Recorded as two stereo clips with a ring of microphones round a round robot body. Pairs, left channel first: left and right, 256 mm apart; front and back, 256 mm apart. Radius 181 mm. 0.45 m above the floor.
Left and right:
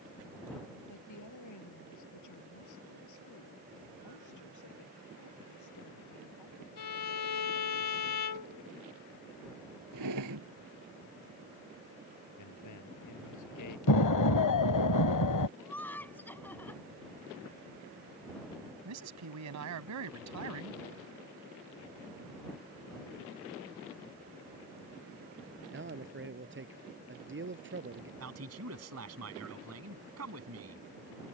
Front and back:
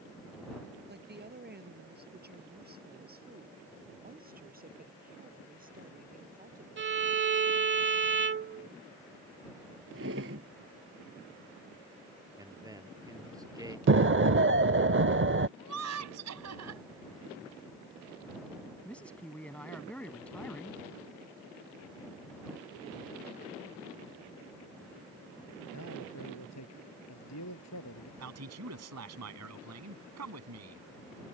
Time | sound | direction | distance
0.9 | a woman speaking | 130° left | ?
6.8 | a violin | 130° left | ?
9.9 | a drawer | 120° right | ?
12.4 | a man speaking | 105° left | ?
13.9 | an explosion | 130° left | ?
15.6 | laughter | 175° left | ?
18.9 | a man speaking | 85° right | ?
25.7 | a man speaking | 45° right | ?
28.2 | a man speaking | 135° right | ?